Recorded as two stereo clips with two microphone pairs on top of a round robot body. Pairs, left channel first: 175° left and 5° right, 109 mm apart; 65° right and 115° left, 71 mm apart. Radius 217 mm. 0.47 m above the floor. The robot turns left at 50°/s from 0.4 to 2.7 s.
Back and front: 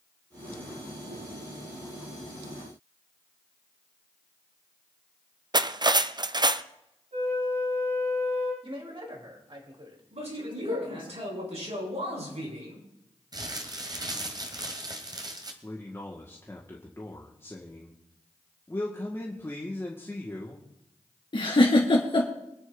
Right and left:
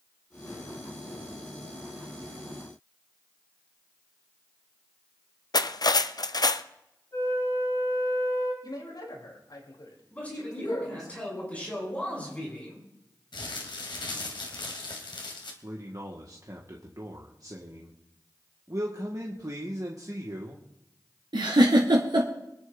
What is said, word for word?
You may remember her, I concluded. But even you can't tell what the show was, Vivi. Lady Nollis tapped at the door, saying, "We'll come in, please, and see you."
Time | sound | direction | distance
5.5 | cutlery clinking | 45° right | 0.7 m
7.1 | a flute | 15° right | 5 m
8.6 | a man speaking | 40° right | 3.5 m
10.1 | a man speaking | 10° left | 7.5 m
13.3 | crumpling | 60° right | 1.5 m
15.6 | a man speaking | 110° left | 1.9 m
21.3 | a giggle | 130° left | 1.9 m